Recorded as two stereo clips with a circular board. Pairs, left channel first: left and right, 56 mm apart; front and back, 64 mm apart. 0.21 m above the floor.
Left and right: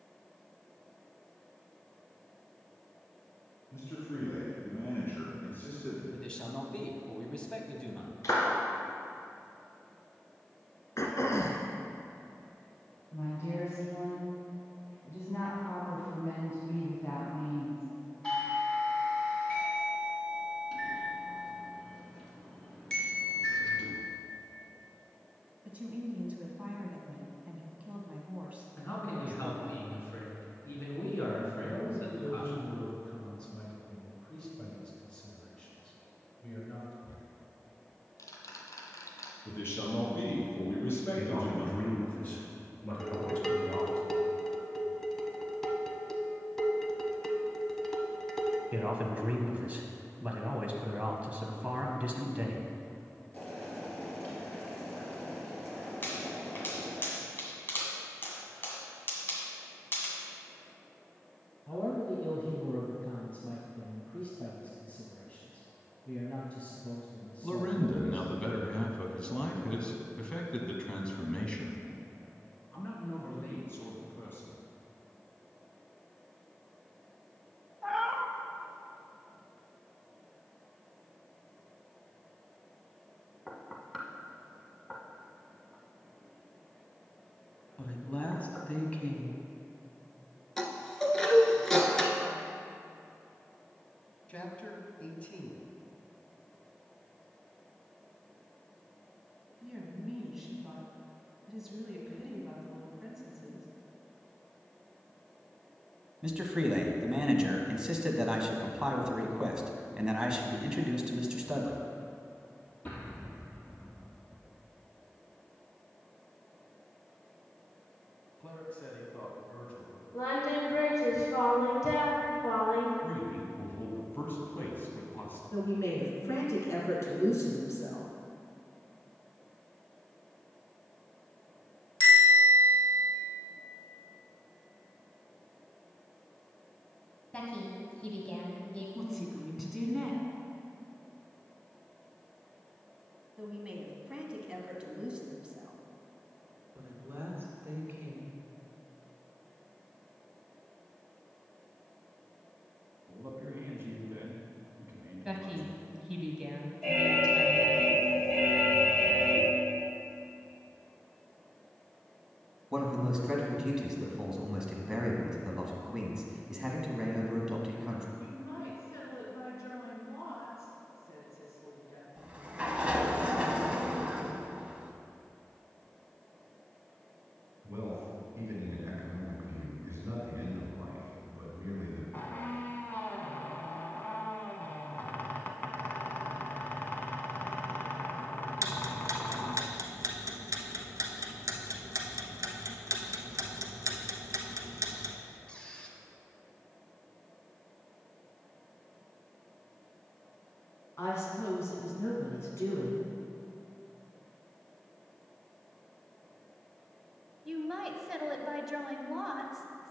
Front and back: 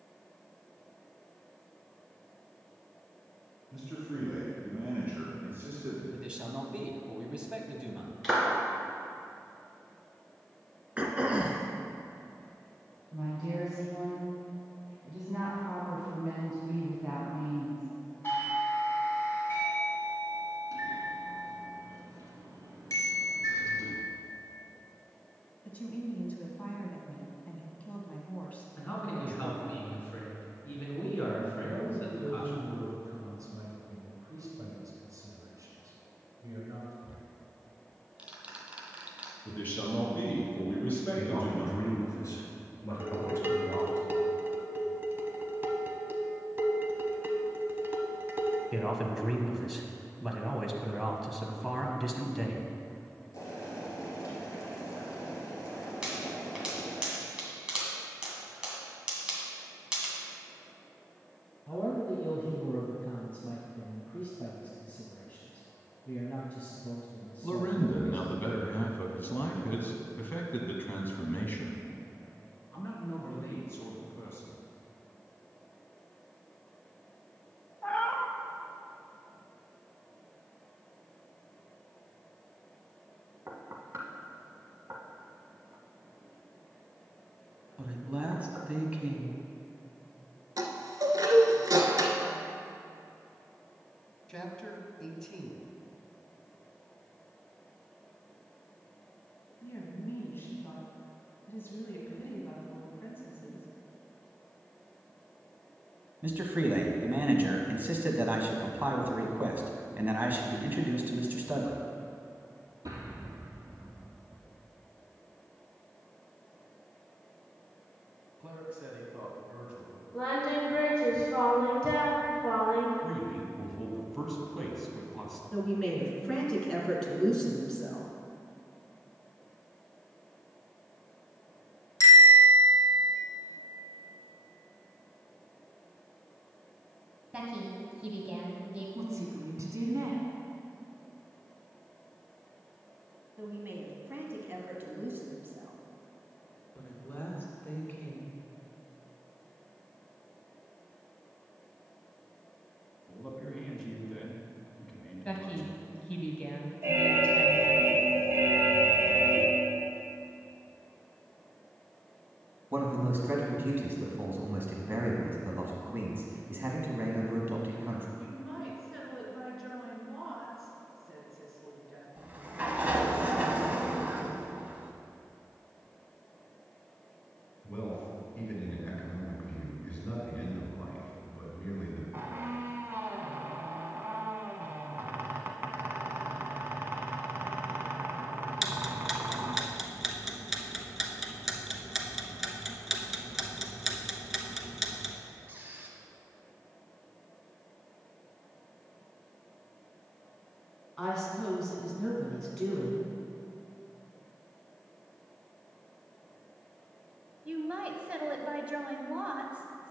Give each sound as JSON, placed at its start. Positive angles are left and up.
{"t": 3.7, "sound": "a man speaking", "azimuth_deg": 90, "distance_m": 2.5}
{"t": 6.1, "sound": "a man speaking", "azimuth_deg": 135, "distance_m": 1.1}
{"t": 8.2, "sound": "a clap", "azimuth_deg": 90, "distance_m": 2.5}
{"t": 11.0, "sound": "throat clearing", "azimuth_deg": 110, "distance_m": 1.1}
{"t": 13.1, "sound": "a woman speaking", "azimuth_deg": 90, "distance_m": 2.0}
{"t": 18.2, "sound": "a doorbell", "azimuth_deg": 25, "distance_m": 2.5}
{"t": 20.7, "sound": "a microwave", "azimuth_deg": 175, "distance_m": 1.9}
{"t": 22.9, "sound": "a bell", "azimuth_deg": 20, "distance_m": 3.0}
{"t": 25.6, "sound": "a woman speaking", "azimuth_deg": -45, "distance_m": 1.5}
{"t": 28.8, "sound": "a man speaking", "azimuth_deg": 55, "distance_m": 3.0}
{"t": 31.6, "sound": "a man speaking", "azimuth_deg": 160, "distance_m": 3.0}
{"t": 37.0, "sound": "ticking", "azimuth_deg": 110, "distance_m": 1.1}
{"t": 39.5, "sound": "a man speaking", "azimuth_deg": 55, "distance_m": 2.5}
{"t": 41.2, "sound": "a man speaking", "azimuth_deg": 30, "distance_m": 3.0}
{"t": 43.0, "sound": "dishes clattering", "azimuth_deg": 165, "distance_m": 0.9}
{"t": 48.7, "sound": "a man speaking", "azimuth_deg": -90, "distance_m": 1.0}
{"t": 53.3, "sound": "boiling", "azimuth_deg": 35, "distance_m": 2.5}
{"t": 56.0, "sound": "a pop", "azimuth_deg": 110, "distance_m": 1.9}
{"t": 61.7, "sound": "a man speaking", "azimuth_deg": 45, "distance_m": 1.2}
{"t": 67.4, "sound": "a man speaking", "azimuth_deg": 30, "distance_m": 1.2}
{"t": 72.7, "sound": "a man speaking", "azimuth_deg": 45, "distance_m": 2.5}
{"t": 77.8, "sound": "a cat meowing", "azimuth_deg": -15, "distance_m": 0.7}
{"t": 83.5, "sound": "knocking", "azimuth_deg": 170, "distance_m": 1.3}
{"t": 87.8, "sound": "a woman speaking", "azimuth_deg": 130, "distance_m": 1.3}
{"t": 90.6, "sound": "a chime", "azimuth_deg": 170, "distance_m": 1.0}
{"t": 94.3, "sound": "a man speaking", "azimuth_deg": 70, "distance_m": 1.1}
{"t": 99.6, "sound": "a woman speaking", "azimuth_deg": -10, "distance_m": 1.7}
{"t": 106.2, "sound": "a man speaking", "azimuth_deg": -155, "distance_m": 1.1}
{"t": 112.8, "sound": "an explosion", "azimuth_deg": 150, "distance_m": 2.5}
{"t": 118.4, "sound": "a man speaking", "azimuth_deg": 130, "distance_m": 1.2}
{"t": 120.1, "sound": "singing", "azimuth_deg": 75, "distance_m": 3.0}
{"t": 123.0, "sound": "a man speaking", "azimuth_deg": 85, "distance_m": 1.8}
{"t": 125.5, "sound": "a woman speaking", "azimuth_deg": 75, "distance_m": 2.5}
{"t": 132.0, "sound": "a bell", "azimuth_deg": 30, "distance_m": 2.5}
{"t": 137.3, "sound": "a woman speaking", "azimuth_deg": 130, "distance_m": 1.2}
{"t": 138.9, "sound": "a woman speaking", "azimuth_deg": -175, "distance_m": 1.6}
{"t": 143.4, "sound": "a woman speaking", "azimuth_deg": -150, "distance_m": 1.4}
{"t": 146.8, "sound": "a woman speaking", "azimuth_deg": -50, "distance_m": 1.9}
{"t": 153.1, "sound": "a man speaking", "azimuth_deg": -80, "distance_m": 1.7}
{"t": 155.2, "sound": "a woman speaking", "azimuth_deg": -30, "distance_m": 1.5}
{"t": 156.8, "sound": "an alarm", "azimuth_deg": 170, "distance_m": 1.0}
{"t": 162.7, "sound": "a man speaking", "azimuth_deg": -160, "distance_m": 1.4}
{"t": 168.2, "sound": "a woman speaking", "azimuth_deg": 90, "distance_m": 3.0}
{"t": 172.2, "sound": "a sliding door", "azimuth_deg": -140, "distance_m": 0.8}
{"t": 177.6, "sound": "a man speaking", "azimuth_deg": -65, "distance_m": 2.0}
{"t": 182.1, "sound": "a squeak", "azimuth_deg": 135, "distance_m": 0.7}
{"t": 188.6, "sound": "ticking", "azimuth_deg": -95, "distance_m": 0.9}
{"t": 195.5, "sound": "a squeak", "azimuth_deg": 150, "distance_m": 1.0}
{"t": 201.0, "sound": "a woman speaking", "azimuth_deg": 80, "distance_m": 2.5}
{"t": 207.4, "sound": "a woman speaking", "azimuth_deg": -165, "distance_m": 1.0}